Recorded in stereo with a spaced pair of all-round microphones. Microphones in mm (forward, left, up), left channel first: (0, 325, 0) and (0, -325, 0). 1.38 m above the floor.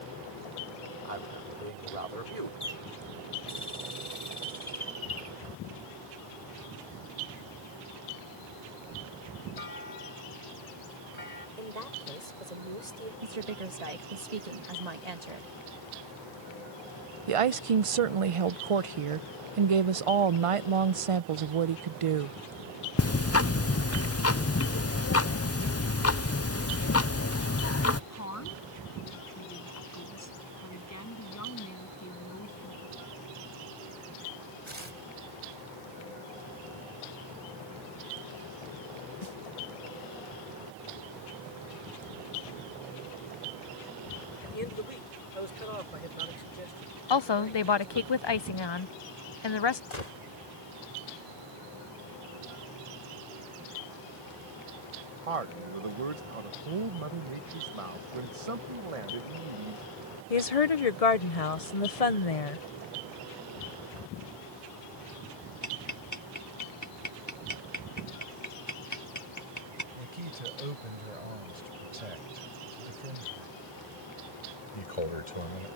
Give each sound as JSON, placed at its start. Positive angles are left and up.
{"t": 1.0, "sound": "a man speaking", "side_deg": -90}
{"t": 2.6, "sound": "a bird", "side_deg": 60}
{"t": 9.6, "sound": "a clunk", "side_deg": 85}
{"t": 11.6, "sound": "a woman speaking", "side_deg": -80}
{"t": 13.2, "sound": "a woman speaking", "side_deg": -75}
{"t": 17.3, "sound": "a woman speaking", "side_deg": -55}
{"t": 23.0, "sound": "ticking", "side_deg": 25}
{"t": 28.1, "sound": "a woman speaking", "side_deg": 25}
{"t": 34.7, "sound": "tearing paper", "side_deg": -80}
{"t": 39.2, "sound": "a snare drum", "side_deg": 55}
{"t": 44.4, "sound": "a man speaking", "side_deg": -65}
{"t": 47.1, "sound": "a woman speaking", "side_deg": 45}
{"t": 49.9, "sound": "a gunshot", "side_deg": 75}
{"t": 55.3, "sound": "a man speaking", "side_deg": -55}
{"t": 60.3, "sound": "a woman speaking", "side_deg": 65}
{"t": 65.6, "sound": "ticking", "side_deg": 25}
{"t": 70.0, "sound": "a man speaking", "side_deg": -80}
{"t": 74.7, "sound": "a man speaking", "side_deg": 55}